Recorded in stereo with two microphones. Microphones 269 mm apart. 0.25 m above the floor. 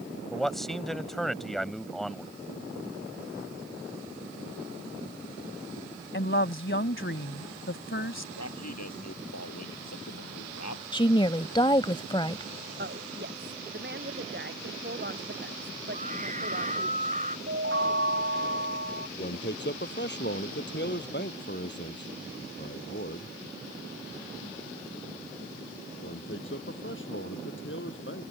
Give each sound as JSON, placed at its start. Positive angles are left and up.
{"t": 0.3, "sound": "a man speaking", "side_deg": 0}
{"t": 6.1, "sound": "a woman speaking", "side_deg": 45}
{"t": 8.4, "sound": "a man speaking", "side_deg": 75}
{"t": 10.9, "sound": "a woman speaking", "side_deg": 20}
{"t": 12.8, "sound": "a woman speaking", "side_deg": -40}
{"t": 15.9, "sound": "a scream", "side_deg": -30}
{"t": 17.5, "sound": "a chime", "side_deg": -45}
{"t": 19.2, "sound": "a man speaking", "side_deg": 40}
{"t": 26.0, "sound": "a man speaking", "side_deg": 45}